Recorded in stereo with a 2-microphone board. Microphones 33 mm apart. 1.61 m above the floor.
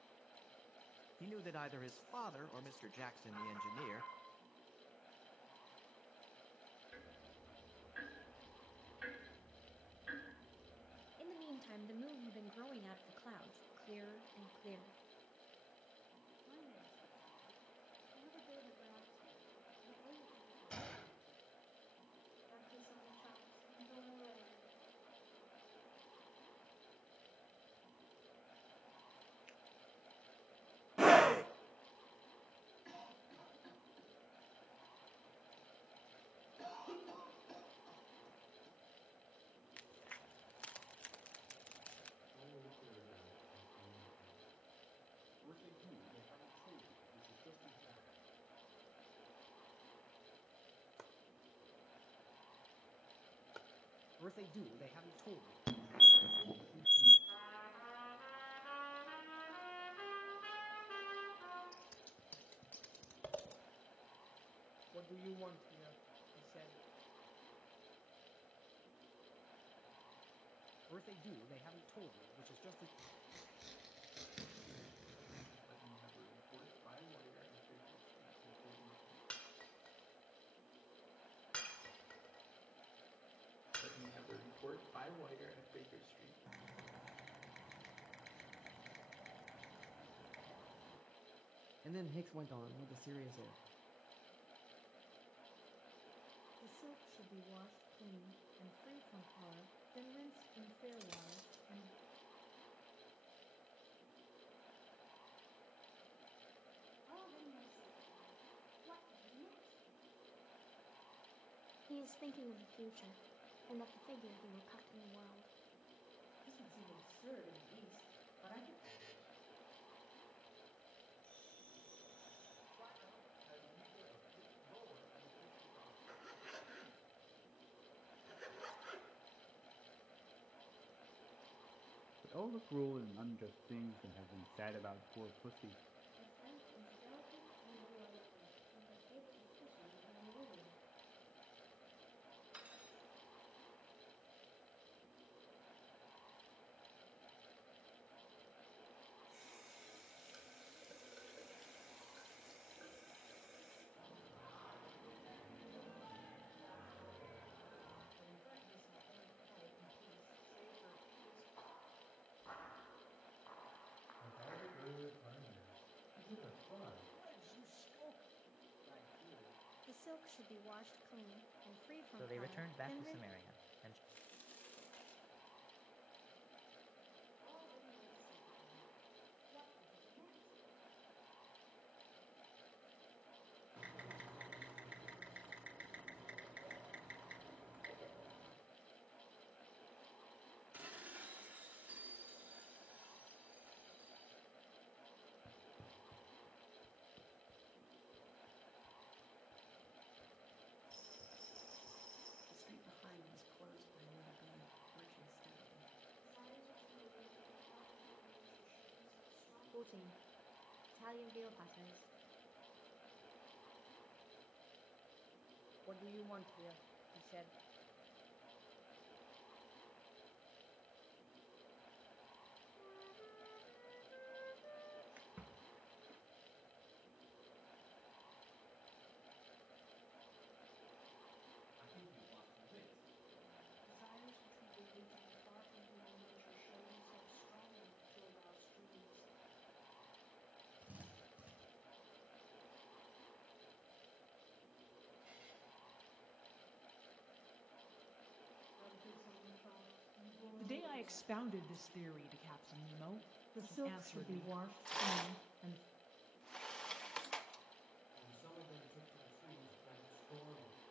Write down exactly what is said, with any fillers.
He knew that either his father or Mister Jackson, the engineer, In the meantime, the moon had been growing out of the clouds, clearer and clearer. Or if they do, they haven't told me. What do you want here? He said. Or if they do, they haven't told me, which is just as... But never reported by lawyer and Baker Street important. But never reported by lawyer at Baker Street. And then Hicks went on with a serious air. The silk should be washed clean and free from color, then rinsed in fair water and Oh, then nicely together. What will he do next? He is thinking of the future and of the figure he will cut in the world. This would seem absurd in the East, but I can... China has neither a fleet nor an official yacht. But all the cruel and unjust things that have been said about poor Pussy. A friend is delicate and unlovely, with a fate suspicion and unworthy. But in front he saw only quiet and peace, save for a few distant... Without further pioneers, he took a thrive. Wedge, you skulk! I do. The silk should be washed clean and free from color. So they returned back to Samaria, and... Oh, then he went to sleep again. What would he do next? The street behind was closed by another being, marching steadily. Desires of human nature compel everyone to show himself strong. fourteen. Italian veal patties. What do you want here? He said. I think you've lost your wits. Desires which we believe to be far from human nature show themselves strong enough to arouse dreams. The day I expounded this theory to Captain Nemo, the silk should be washed clean and... And some of them took to the trees to plant storm and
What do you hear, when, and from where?
1.2 s a man speaking: 25° left (ahead or behind), 0.6 m
3.3 s an alarm: 50° left (ahead or behind), 3.5 m
6.9 s ticking: 20° right (ahead or behind), 6 m
11.2 s a woman speaking: 10° left (ahead or behind), 1.5 m
16.5 s a woman speaking: 35° right (ahead or behind), 3 m
20.7 s a gunshot: 30° left (ahead or behind), 1.9 m
22.5 s a woman speaking: 70° left (ahead or behind), 4.5 m
29.5 s a finger snap: 40° right (ahead or behind), 1.3 m
31.0 s a scream: 20° right (ahead or behind), 1.0 m
32.9 s a cough: 10° left (ahead or behind), 4.5 m
39.8 s a crack: 45° left (ahead or behind), 0.7 m
42.2 s a man speaking: 20° right (ahead or behind), 5 m
45.4 s a man speaking: 55° right (ahead or behind), 3 m
51.0 s chopping: 5° left (ahead or behind), 1.5 m
54.2 s a man speaking: 15° left (ahead or behind), 1.6 m
55.7 s a fire alarm: 20° left (ahead or behind), 0.5 m
57.3 s a trumpet: 35° left (ahead or behind), 7.5 m
61.7 s scissors: 65° left (ahead or behind), 1.7 m
64.9 s a woman speaking: 15° left (ahead or behind), 2 m
70.9 s a man speaking: 40° left (ahead or behind), 0.7 m
73.0 s tearing paper: 5° right (ahead or behind), 6.5 m
75.7 s a man speaking: 60° left (ahead or behind), 3.5 m
79.3 s breaking glass: 35° left (ahead or behind), 3.5 m
83.8 s a man speaking: 40° left (ahead or behind), 4.5 m
86.5 s typing on a keyboard: 15° right (ahead or behind), 1.5 m
91.8 s a man speaking: 45° right (ahead or behind), 1.0 m
96.6 s a woman speaking: centre (ahead or behind), 1.1 m
100.9 s a dropped coin: 25° right (ahead or behind), 2.5 m
107.1 s a woman speaking: 45° right (ahead or behind), 4 m
111.9 s a woman speaking: 35° left (ahead or behind), 1.1 m
116.5 s a woman speaking: 45° left (ahead or behind), 4 m
118.8 s a buzzer: 25° left (ahead or behind), 5.5 m
121.2 s a bell: 35° left (ahead or behind), 5.5 m
122.7 s a man speaking: 80° right, 7.5 m
126.1 s a zipper: centre (ahead or behind), 3.5 m
132.2 s a man speaking: 30° right (ahead or behind), 0.7 m
136.2 s a woman speaking: 60° right (ahead or behind), 4.5 m
142.5 s cutlery clinking: 45° right (ahead or behind), 3 m
149.3 s a running tap: 10° right (ahead or behind), 6.5 m
154.0 s singing: 65° left (ahead or behind), 9.5 m
158.2 s a woman speaking: 55° left (ahead or behind), 5.5 m
161.6 s footsteps: 75° left (ahead or behind), 6 m; by 165.1 s 55° left (ahead or behind), 5 m
164.2 s a man speaking: 50° left (ahead or behind), 10 m
167.1 s a man speaking: 5° left (ahead or behind), 4 m
169.9 s a woman speaking: 20° left (ahead or behind), 0.7 m
172.2 s a man speaking: 5° right (ahead or behind), 1.1 m
174.1 s a crack: 60° left (ahead or behind), 2.5 m
177.4 s a woman speaking: 80° right, 5.5 m
183.8 s typing on a keyboard: 50° right (ahead or behind), 4 m
190.7 s dishes clattering: 70° right (ahead or behind), 3 m
195.4 s footsteps: 60° left (ahead or behind), 3.5 m; by 201.9 s 35° left (ahead or behind), 7 m
200.9 s a bell: 25° left (ahead or behind), 6 m
202.5 s a woman speaking: 5° left (ahead or behind), 2.5 m
206.2 s a woman speaking: 30° left (ahead or behind), 7 m
209.7 s a woman speaking: 60° right (ahead or behind), 1.6 m
215.9 s a woman speaking: 30° left (ahead or behind), 1.2 m
222.8 s a flute: 75° left (ahead or behind), 0.9 m
225.2 s a splash: 60° right (ahead or behind), 1.9 m
231.8 s a man speaking: 20° right (ahead or behind), 9 m
233.8 s a woman speaking: 65° left (ahead or behind), 3 m
240.8 s a drill: 55° right (ahead or behind), 8 m
245.2 s a buzzer: 40° right (ahead or behind), 9.5 m
248.8 s a woman speaking: 65° left (ahead or behind), 5 m
250.6 s a woman speaking: 15° left (ahead or behind), 1.5 m
253.6 s a woman speaking: 60° right (ahead or behind), 1.0 m
254.8 s a rattle: 20° left (ahead or behind), 1.1 m
258.2 s a man speaking: 75° left (ahead or behind), 5.5 m